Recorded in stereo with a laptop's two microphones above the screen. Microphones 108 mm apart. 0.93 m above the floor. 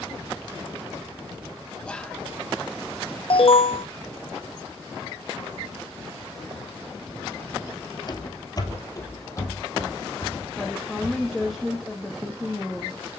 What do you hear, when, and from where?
1.8 s whispering: 10° left (ahead or behind), 0.6 m
3.3 s an alarm: 60° left (ahead or behind), 0.6 m
8.1 s running footsteps: 45° left (ahead or behind), 1.2 m; by 11.6 s 20° left (ahead or behind), 4.5 m
10.6 s a woman speaking: centre (ahead or behind), 1.4 m